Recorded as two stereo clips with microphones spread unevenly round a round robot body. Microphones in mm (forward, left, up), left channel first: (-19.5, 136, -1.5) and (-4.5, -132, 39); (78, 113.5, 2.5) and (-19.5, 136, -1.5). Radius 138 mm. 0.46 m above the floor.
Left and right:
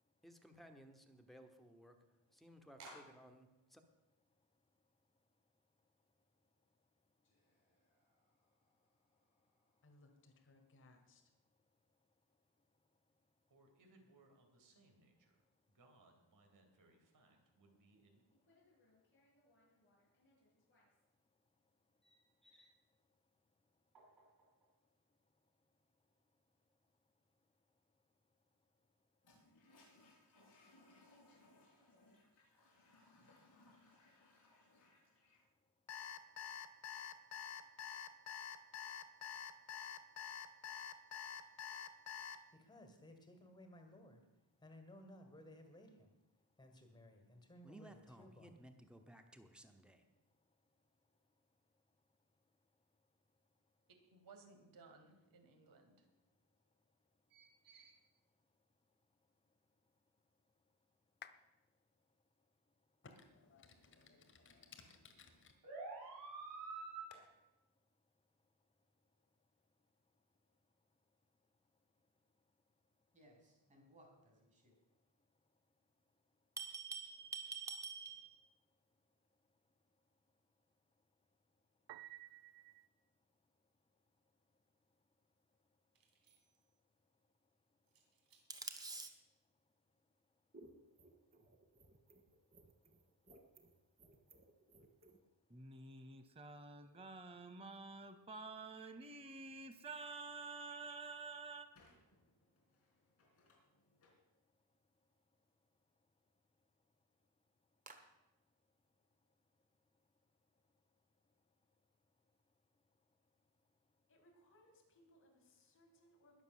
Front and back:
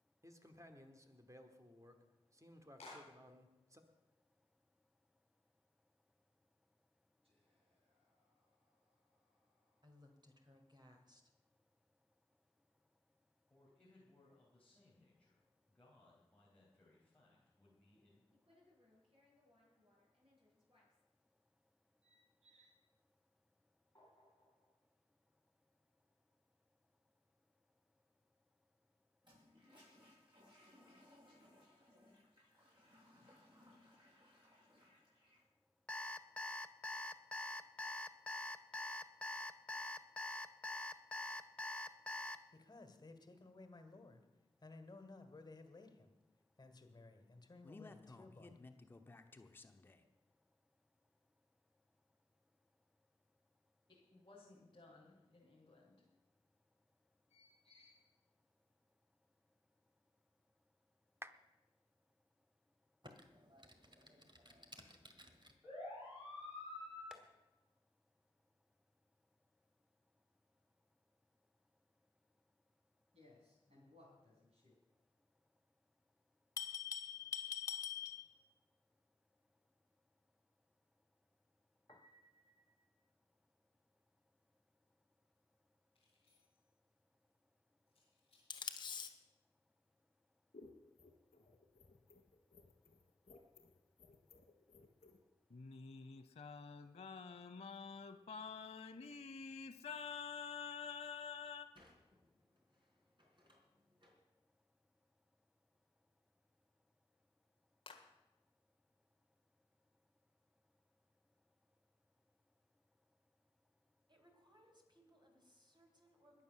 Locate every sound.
0.2 s a man speaking: 170° left, 1.2 m
2.8 s a clap: 55° right, 9 m
7.2 s whispering: 150° left, 9.5 m
9.8 s a woman speaking: 130° left, 1.7 m
13.5 s a man speaking: 95° right, 3 m
18.3 s a woman speaking: 140° left, 7.5 m
22.0 s a squeak: 175° right, 2.0 m
23.9 s tapping: 90° right, 3.5 m
29.2 s a toilet flushing: 130° left, 6.5 m
35.9 s an alarm clock: 65° left, 1.0 m
42.5 s a man speaking: 25° left, 1.9 m
47.6 s a man speaking: 15° left, 1.0 m
53.9 s a woman speaking: 80° right, 2.5 m
57.3 s a squeak: 75° right, 3.5 m
61.2 s a clap: 110° left, 0.6 m
63.0 s typing on a keyboard: 135° left, 1.7 m
65.6 s a siren: 110° right, 4.5 m; by 67.0 s 100° right, 4.5 m
67.1 s tapping: 85° left, 2.5 m
73.1 s a man speaking: 155° right, 4 m
76.6 s a bell: 5° right, 1.3 m
81.9 s a piano: 90° right, 0.5 m
86.0 s keys jangling: 80° right, 3 m
88.5 s tape being pulled: 5° right, 1.0 m
90.5 s scissors: 30° right, 1.6 m
95.5 s singing: 20° right, 0.6 m
101.8 s a sliding door: 130° left, 4 m
107.9 s a clap: 25° right, 1.4 m
114.1 s a woman speaking: 130° left, 4 m